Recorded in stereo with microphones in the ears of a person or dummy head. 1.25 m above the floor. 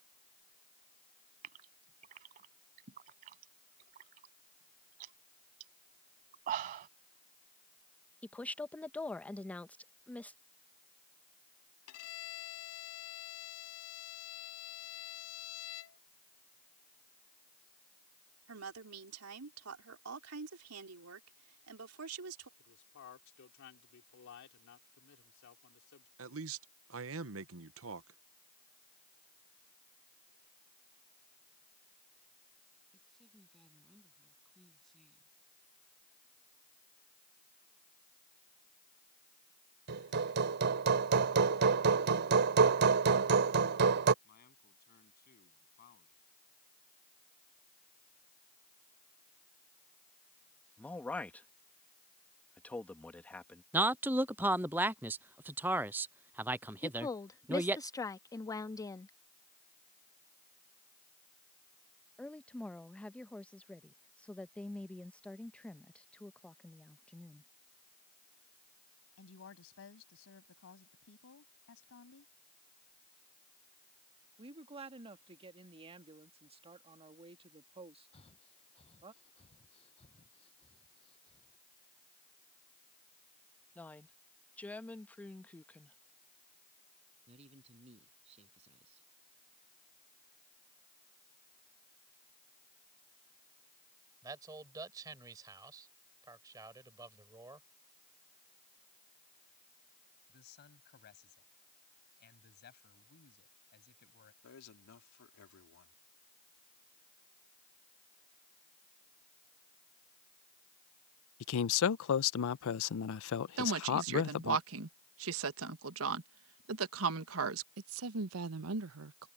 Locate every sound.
1.4 s a gasp: 50° right (ahead or behind)
8.2 s a woman speaking: 10° left (ahead or behind)
11.9 s a violin: 85° left
18.5 s a woman speaking: 85° right
22.6 s a man speaking: 65° left (ahead or behind)
26.2 s a man speaking: 70° right (ahead or behind)
32.9 s a woman speaking: 5° left (ahead or behind)
39.9 s hammering: 55° right (ahead or behind)
44.2 s a man speaking: 50° left (ahead or behind)
50.8 s a man speaking: 10° left (ahead or behind)
53.7 s a man speaking: 10° right (ahead or behind)
56.8 s a woman speaking: 20° left (ahead or behind)
62.2 s a woman speaking: 5° left (ahead or behind)
69.2 s a woman speaking: 75° left (ahead or behind)
74.4 s a woman speaking: 30° right (ahead or behind)
78.1 s breathing: 35° left (ahead or behind)
83.8 s a woman speaking: 10° left (ahead or behind)
87.3 s a man speaking: 35° right (ahead or behind)
94.2 s a man speaking: 20° right (ahead or behind)
100.3 s a man speaking: 55° left (ahead or behind)
104.4 s a man speaking: 85° left
111.4 s a man speaking: 70° left (ahead or behind)
113.6 s a woman speaking: 70° right (ahead or behind)
117.8 s a woman speaking: 80° right